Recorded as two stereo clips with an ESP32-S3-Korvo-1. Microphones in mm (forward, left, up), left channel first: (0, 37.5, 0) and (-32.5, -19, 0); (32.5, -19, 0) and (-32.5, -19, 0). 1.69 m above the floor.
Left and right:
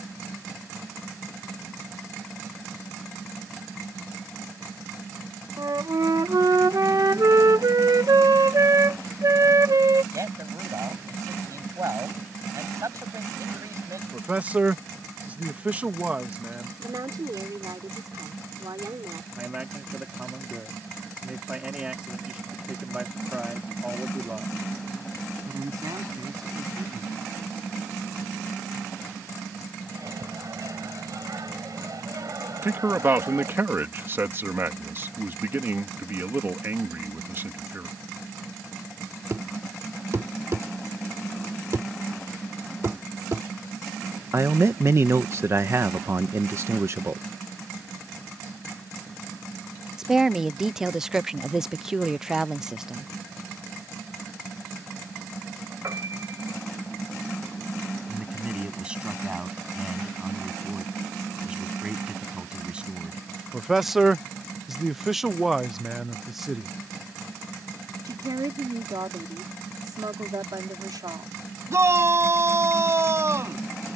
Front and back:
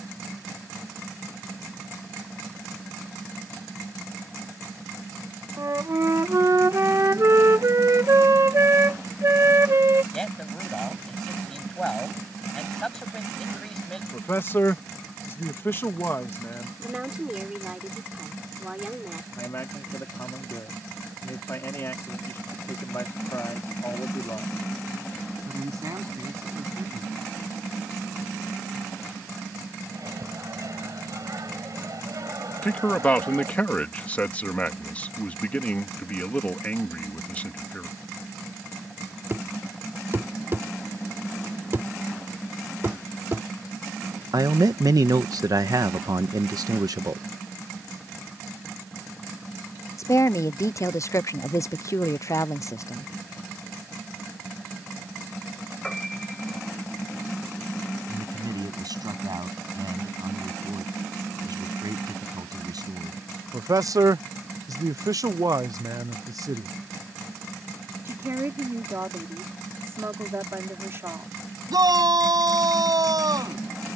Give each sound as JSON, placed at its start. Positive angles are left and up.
{"t": 5.6, "sound": "a flute", "azimuth_deg": -140}
{"t": 10.1, "sound": "a man speaking", "azimuth_deg": -80}
{"t": 14.1, "sound": "a man speaking", "azimuth_deg": -55}
{"t": 16.8, "sound": "a woman speaking", "azimuth_deg": -105}
{"t": 19.4, "sound": "a man speaking", "azimuth_deg": -45}
{"t": 25.5, "sound": "a man speaking", "azimuth_deg": -145}
{"t": 29.9, "sound": "a microwave", "azimuth_deg": -150}
{"t": 32.6, "sound": "a man speaking", "azimuth_deg": -65}
{"t": 39.3, "sound": "a thud", "azimuth_deg": -140}
{"t": 44.3, "sound": "a man speaking", "azimuth_deg": -165}
{"t": 50.0, "sound": "a woman speaking", "azimuth_deg": -40}
{"t": 55.8, "sound": "a piano", "azimuth_deg": -85}
{"t": 58.1, "sound": "a man speaking", "azimuth_deg": 165}
{"t": 63.5, "sound": "a man speaking", "azimuth_deg": 155}
{"t": 68.0, "sound": "a woman speaking", "azimuth_deg": -130}
{"t": 71.7, "sound": "a shout", "azimuth_deg": -165}